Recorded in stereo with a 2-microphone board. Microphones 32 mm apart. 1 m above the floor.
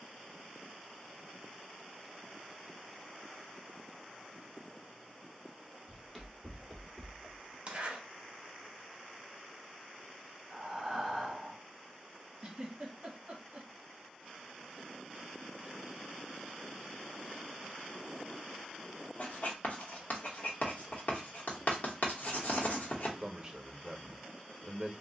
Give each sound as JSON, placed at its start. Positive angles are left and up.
{"t": 5.9, "sound": "running footsteps", "side_deg": -5, "distance_m": 1.2}
{"t": 7.7, "sound": "a zipper", "side_deg": -35, "distance_m": 0.7}
{"t": 10.5, "sound": "breathing", "side_deg": -30, "distance_m": 1.5}
{"t": 12.4, "sound": "a giggle", "side_deg": -30, "distance_m": 1.1}
{"t": 19.2, "sound": "writing", "side_deg": 60, "distance_m": 0.9}
{"t": 23.2, "sound": "a man speaking", "side_deg": -25, "distance_m": 0.5}